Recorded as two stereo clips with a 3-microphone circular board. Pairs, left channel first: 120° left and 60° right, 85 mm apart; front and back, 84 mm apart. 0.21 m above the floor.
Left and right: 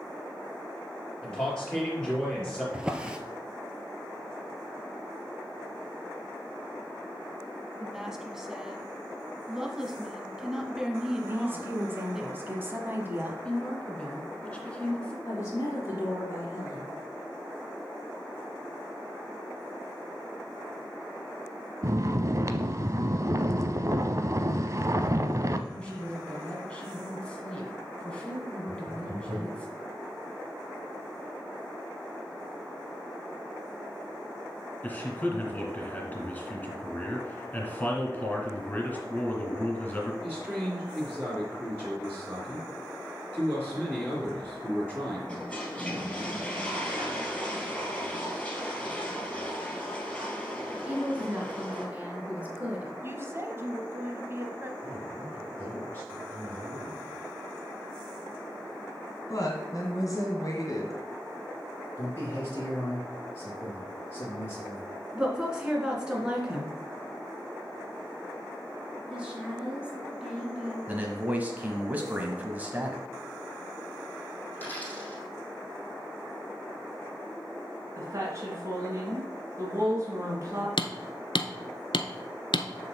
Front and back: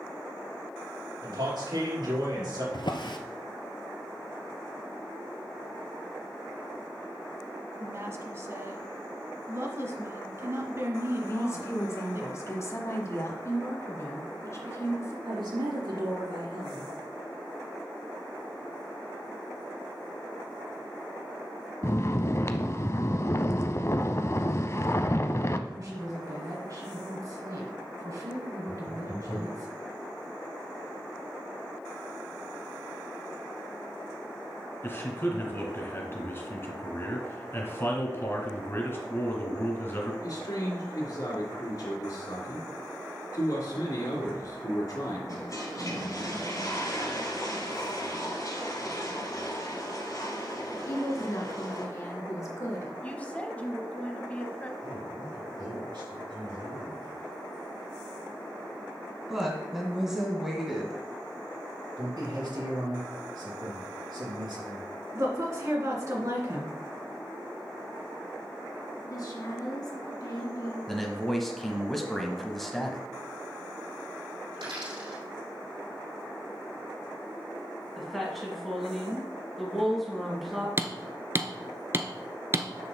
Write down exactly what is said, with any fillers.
Intoxicating joy and self-love. The Master said, loveless men cannot bear me. These few examples give some idea in Workerville, which became I was met at the door by Helen. She was at the bed, she wouldn't sleep, for fear we were doing her kids. If she could have looked ahead to his future career and final part in the greatest war the world has ever... A strange, exotic creature, this Saki. To us, many others who were trying to. He was not the man who was good. You said you were going to be a president. But Mademoiselle waited. Don't be hasty, Your Honor, said Bill. But folks hereabouts don't like him. The shadows of baby. Then a voice came whispering through the static. The thatch had fallen in, the walls were unplugged,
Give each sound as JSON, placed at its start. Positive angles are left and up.
{"t": 1.2, "sound": "a man speaking", "azimuth_deg": -160, "distance_m": 4.0}
{"t": 2.7, "sound": "a drawer", "azimuth_deg": 20, "distance_m": 0.9}
{"t": 7.8, "sound": "a woman speaking", "azimuth_deg": -140, "distance_m": 1.3}
{"t": 11.2, "sound": "a woman speaking", "azimuth_deg": -15, "distance_m": 1.4}
{"t": 13.4, "sound": "a woman speaking", "azimuth_deg": 45, "distance_m": 2.0}
{"t": 15.2, "sound": "a woman speaking", "azimuth_deg": 170, "distance_m": 3.5}
{"t": 21.8, "sound": "snoring", "azimuth_deg": -35, "distance_m": 0.5}
{"t": 25.7, "sound": "a woman speaking", "azimuth_deg": -170, "distance_m": 2.0}
{"t": 28.7, "sound": "laughter", "azimuth_deg": -40, "distance_m": 3.5}
{"t": 34.8, "sound": "a man speaking", "azimuth_deg": 55, "distance_m": 2.0}
{"t": 40.2, "sound": "a man speaking", "azimuth_deg": 15, "distance_m": 3.0}
{"t": 45.3, "sound": "a toilet flushing", "azimuth_deg": 40, "distance_m": 2.0}
{"t": 50.9, "sound": "a woman speaking", "azimuth_deg": 0, "distance_m": 1.9}
{"t": 53.0, "sound": "a woman speaking", "azimuth_deg": -55, "distance_m": 1.1}
{"t": 54.8, "sound": "a man speaking", "azimuth_deg": -175, "distance_m": 4.0}
{"t": 59.3, "sound": "a woman speaking", "azimuth_deg": 95, "distance_m": 2.0}
{"t": 62.0, "sound": "a man speaking", "azimuth_deg": 180, "distance_m": 3.5}
{"t": 65.2, "sound": "a woman speaking", "azimuth_deg": -140, "distance_m": 2.0}
{"t": 69.0, "sound": "a woman speaking", "azimuth_deg": 15, "distance_m": 2.5}
{"t": 70.9, "sound": "a man speaking", "azimuth_deg": -85, "distance_m": 1.0}
{"t": 74.5, "sound": "a dropped coin", "azimuth_deg": -170, "distance_m": 3.5}
{"t": 78.0, "sound": "a woman speaking", "azimuth_deg": -90, "distance_m": 2.0}
{"t": 80.8, "sound": "hammering", "azimuth_deg": 120, "distance_m": 0.7}